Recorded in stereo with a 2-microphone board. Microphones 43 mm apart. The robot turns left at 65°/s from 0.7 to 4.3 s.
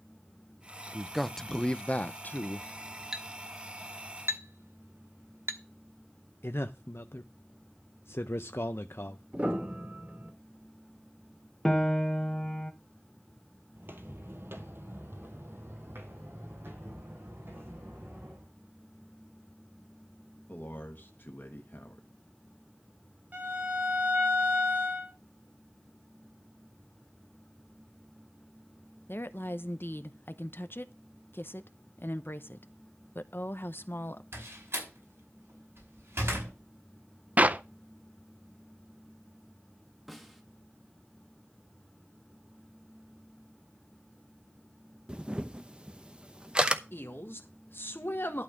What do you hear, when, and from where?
0.9 s a man speaking: 165° right, 0.5 m; by 2.7 s 85° left, 0.5 m
3.1 s a clink: 10° right (ahead or behind), 1.1 m; by 5.6 s 75° right (ahead or behind), 1.1 m
6.4 s a man speaking: 65° left (ahead or behind), 0.5 m
9.3 s a piano: 35° right (ahead or behind), 2.5 m
11.7 s a piano: 15° left (ahead or behind), 0.9 m
13.8 s footsteps: 50° right (ahead or behind), 1.6 m; by 18.5 s 55° right (ahead or behind), 4 m
20.5 s a man speaking: 50° left (ahead or behind), 1.4 m
23.3 s a violin: 40° right (ahead or behind), 4 m
29.1 s a woman speaking: 55° left (ahead or behind), 0.6 m
34.3 s a door slam: 70° right (ahead or behind), 4.5 m
37.4 s a clap: 35° right (ahead or behind), 0.6 m
40.1 s a snare drum: 5° right (ahead or behind), 1.5 m
45.1 s a camera shutter: 20° right (ahead or behind), 0.8 m
46.9 s a woman speaking: 55° left (ahead or behind), 1.4 m